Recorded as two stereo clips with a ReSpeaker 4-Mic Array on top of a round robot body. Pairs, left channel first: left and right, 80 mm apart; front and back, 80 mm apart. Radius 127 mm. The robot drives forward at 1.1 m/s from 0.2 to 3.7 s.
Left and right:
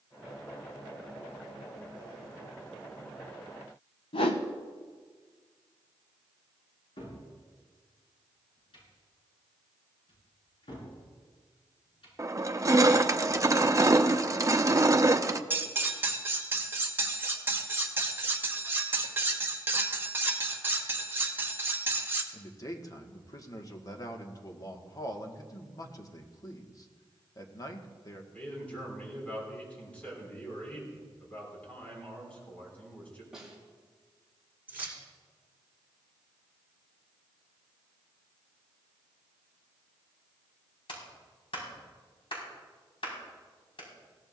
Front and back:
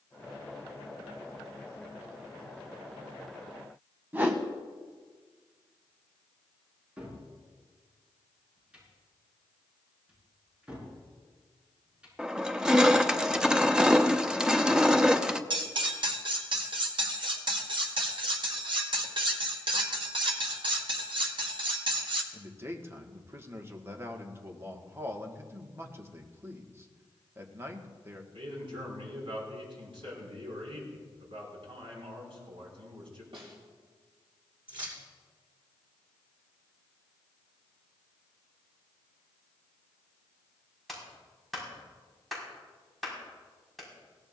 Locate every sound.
4.1 s a whoosh: 105° left, 0.7 m
7.0 s a cupboard door: 105° left, 5.5 m
12.2 s crushing: 105° right, 0.9 m
15.5 s cutlery clinking: 155° right, 1.7 m
22.3 s a man speaking: 125° left, 1.8 m
28.3 s a man speaking: 165° left, 6 m
33.3 s a snare drum: 175° right, 4 m
34.7 s keys jangling: 160° right, 7.5 m
40.9 s a clap: 90° left, 5.5 m